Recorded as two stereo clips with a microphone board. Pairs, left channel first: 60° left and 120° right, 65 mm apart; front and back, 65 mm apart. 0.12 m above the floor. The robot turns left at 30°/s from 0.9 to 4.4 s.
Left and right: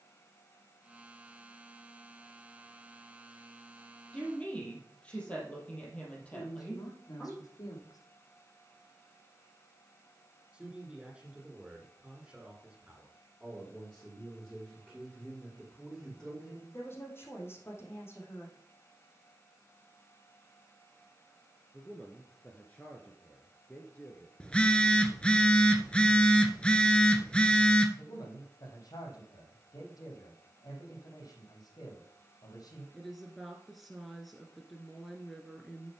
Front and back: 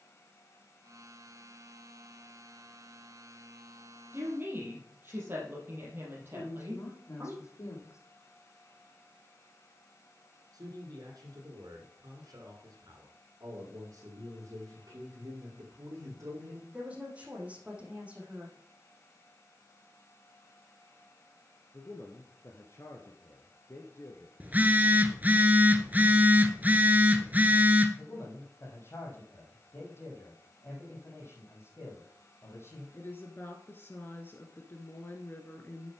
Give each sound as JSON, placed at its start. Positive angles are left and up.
{"t": 4.1, "sound": "a woman speaking", "azimuth_deg": 135, "distance_m": 4.0}
{"t": 6.3, "sound": "a woman speaking", "azimuth_deg": 40, "distance_m": 4.5}
{"t": 10.5, "sound": "a man speaking", "azimuth_deg": 165, "distance_m": 6.0}
{"t": 13.4, "sound": "a man speaking", "azimuth_deg": 150, "distance_m": 5.5}
{"t": 16.7, "sound": "a woman speaking", "azimuth_deg": 110, "distance_m": 4.5}
{"t": 21.7, "sound": "a man speaking", "azimuth_deg": 0, "distance_m": 1.4}
{"t": 24.4, "sound": "a phone buzzing", "azimuth_deg": 130, "distance_m": 1.2}
{"t": 28.0, "sound": "a man speaking", "azimuth_deg": 50, "distance_m": 5.0}
{"t": 32.9, "sound": "a woman speaking", "azimuth_deg": -30, "distance_m": 1.4}